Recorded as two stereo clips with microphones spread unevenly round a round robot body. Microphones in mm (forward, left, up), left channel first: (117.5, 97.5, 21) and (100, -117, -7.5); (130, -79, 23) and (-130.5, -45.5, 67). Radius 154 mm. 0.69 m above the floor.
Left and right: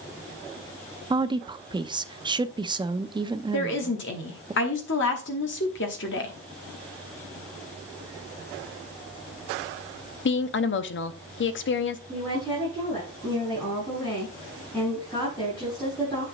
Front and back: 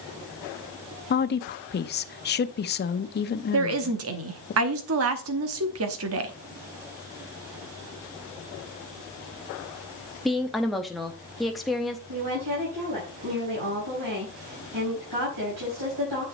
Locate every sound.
1.1 s a woman speaking: 35° right, 0.7 m
3.5 s a woman speaking: 135° left, 1.0 m
10.2 s a woman speaking: 75° left, 0.8 m
12.1 s a woman speaking: 165° left, 4 m